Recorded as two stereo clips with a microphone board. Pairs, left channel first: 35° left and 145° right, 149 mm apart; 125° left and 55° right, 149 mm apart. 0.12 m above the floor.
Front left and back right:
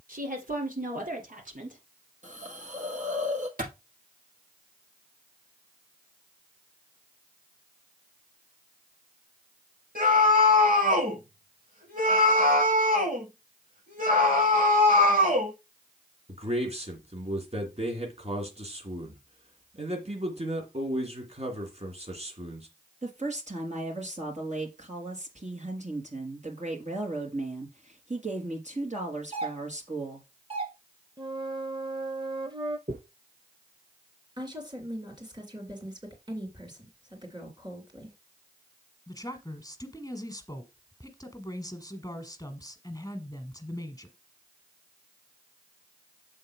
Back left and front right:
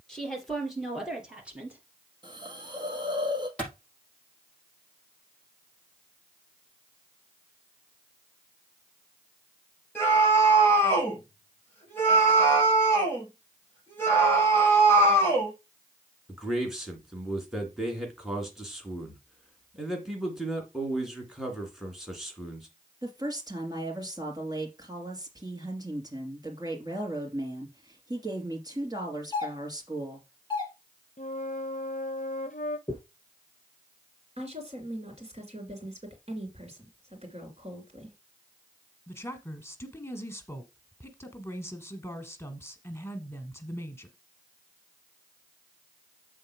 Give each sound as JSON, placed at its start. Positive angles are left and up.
{"t": 0.1, "sound": "a woman speaking", "azimuth_deg": -150, "distance_m": 3.5}
{"t": 2.2, "sound": "a hiss", "azimuth_deg": -115, "distance_m": 1.6}
{"t": 3.6, "sound": "a clap", "azimuth_deg": -155, "distance_m": 5.0}
{"t": 9.9, "sound": "a scream", "azimuth_deg": -160, "distance_m": 5.5}
{"t": 16.3, "sound": "a man speaking", "azimuth_deg": -140, "distance_m": 2.0}
{"t": 23.0, "sound": "a woman speaking", "azimuth_deg": -120, "distance_m": 3.0}
{"t": 29.3, "sound": "a doorbell", "azimuth_deg": 180, "distance_m": 3.0}
{"t": 31.2, "sound": "a flute", "azimuth_deg": 155, "distance_m": 0.7}
{"t": 32.9, "sound": "a dropped coin", "azimuth_deg": -175, "distance_m": 4.0}
{"t": 34.4, "sound": "a woman speaking", "azimuth_deg": -90, "distance_m": 3.0}
{"t": 39.1, "sound": "a woman speaking", "azimuth_deg": 70, "distance_m": 1.2}